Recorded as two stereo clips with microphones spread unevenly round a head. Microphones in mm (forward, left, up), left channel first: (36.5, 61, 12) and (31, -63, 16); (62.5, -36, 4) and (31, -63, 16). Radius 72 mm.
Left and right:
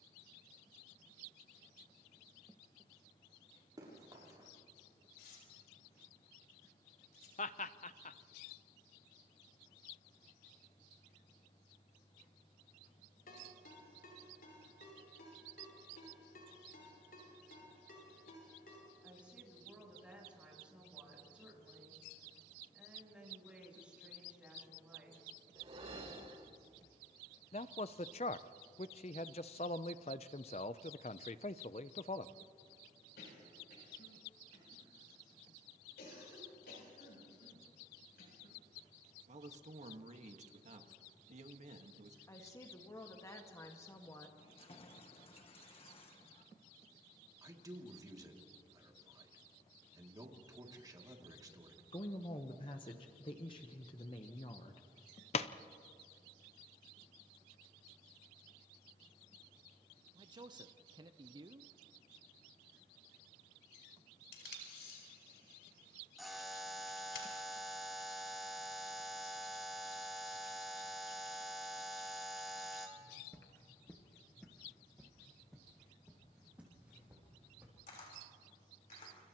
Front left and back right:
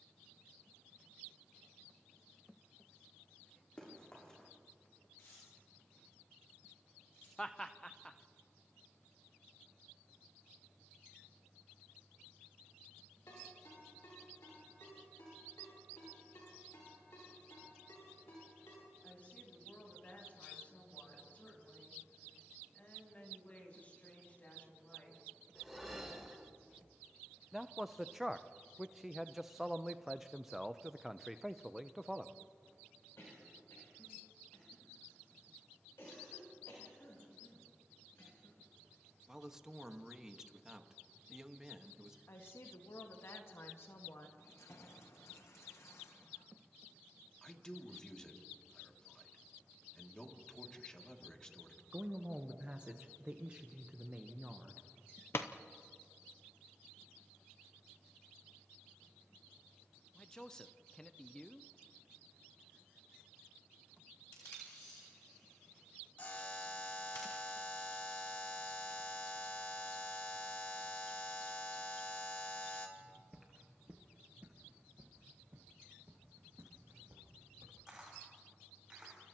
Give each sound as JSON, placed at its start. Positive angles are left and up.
{"t": 3.8, "sound": "running footsteps", "azimuth_deg": -30, "distance_m": 7.0}
{"t": 5.2, "sound": "tearing paper", "azimuth_deg": 90, "distance_m": 4.5}
{"t": 7.4, "sound": "laughter", "azimuth_deg": 130, "distance_m": 0.6}
{"t": 13.3, "sound": "a ringtone", "azimuth_deg": 80, "distance_m": 9.5}
{"t": 19.0, "sound": "a woman speaking", "azimuth_deg": -10, "distance_m": 9.5}
{"t": 25.6, "sound": "a whoosh", "azimuth_deg": -55, "distance_m": 3.0}
{"t": 27.5, "sound": "a man speaking", "azimuth_deg": 140, "distance_m": 0.5}
{"t": 33.2, "sound": "a cough", "azimuth_deg": 100, "distance_m": 8.0}
{"t": 39.3, "sound": "a man speaking", "azimuth_deg": -60, "distance_m": 1.6}
{"t": 42.3, "sound": "a woman speaking", "azimuth_deg": 20, "distance_m": 1.7}
{"t": 44.4, "sound": "keys jangling", "azimuth_deg": 50, "distance_m": 1.6}
{"t": 47.4, "sound": "a man speaking", "azimuth_deg": -30, "distance_m": 2.5}
{"t": 51.9, "sound": "a man speaking", "azimuth_deg": 145, "distance_m": 0.9}
{"t": 55.3, "sound": "a pop", "azimuth_deg": 80, "distance_m": 0.6}
{"t": 60.1, "sound": "a man speaking", "azimuth_deg": -40, "distance_m": 0.7}
{"t": 64.3, "sound": "tape being pulled", "azimuth_deg": 100, "distance_m": 5.0}
{"t": 66.2, "sound": "a buzzer", "azimuth_deg": -5, "distance_m": 3.5}
{"t": 73.0, "sound": "footsteps", "azimuth_deg": 135, "distance_m": 1.9}
{"t": 77.9, "sound": "a camera shutter", "azimuth_deg": 135, "distance_m": 4.0}